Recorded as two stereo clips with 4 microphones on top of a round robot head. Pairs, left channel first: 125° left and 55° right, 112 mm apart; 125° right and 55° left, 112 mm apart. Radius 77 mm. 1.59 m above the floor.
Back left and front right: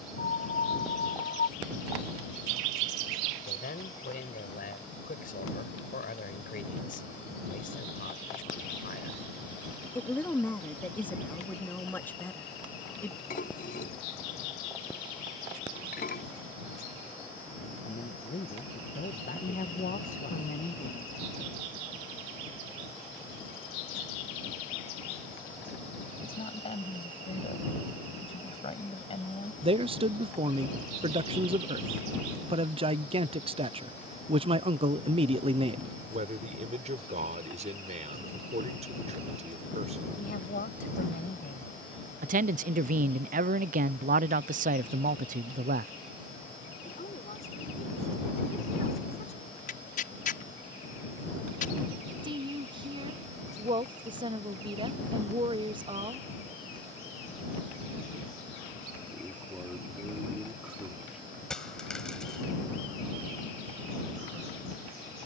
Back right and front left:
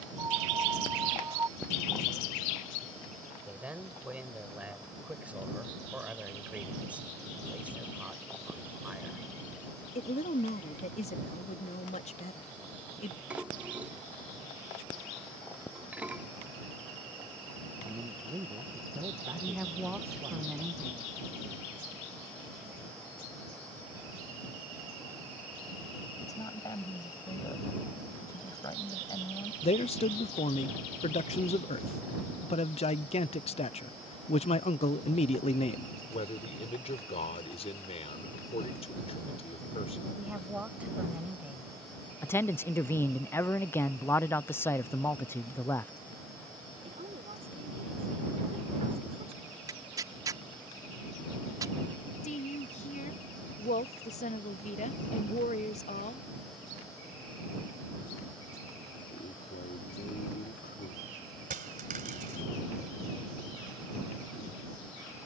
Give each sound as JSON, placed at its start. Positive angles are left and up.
{"t": 0.2, "sound": "a piano", "azimuth_deg": 125}
{"t": 3.5, "sound": "a man speaking", "azimuth_deg": 135}
{"t": 9.9, "sound": "a woman speaking", "azimuth_deg": -160}
{"t": 13.3, "sound": "dishes clattering", "azimuth_deg": 135}
{"t": 17.8, "sound": "a man speaking", "azimuth_deg": 120}
{"t": 19.4, "sound": "a woman speaking", "azimuth_deg": 140}
{"t": 26.2, "sound": "a woman speaking", "azimuth_deg": 170}
{"t": 29.6, "sound": "a man speaking", "azimuth_deg": -95}
{"t": 36.1, "sound": "a man speaking", "azimuth_deg": -85}
{"t": 40.2, "sound": "a woman speaking", "azimuth_deg": 135}
{"t": 42.2, "sound": "a man speaking", "azimuth_deg": -55}
{"t": 46.8, "sound": "a woman speaking", "azimuth_deg": 95}
{"t": 49.7, "sound": "tearing paper", "azimuth_deg": 115}
{"t": 52.2, "sound": "a woman speaking", "azimuth_deg": -105}
{"t": 59.1, "sound": "a man speaking", "azimuth_deg": -135}
{"t": 61.5, "sound": "a dropped coin", "azimuth_deg": 45}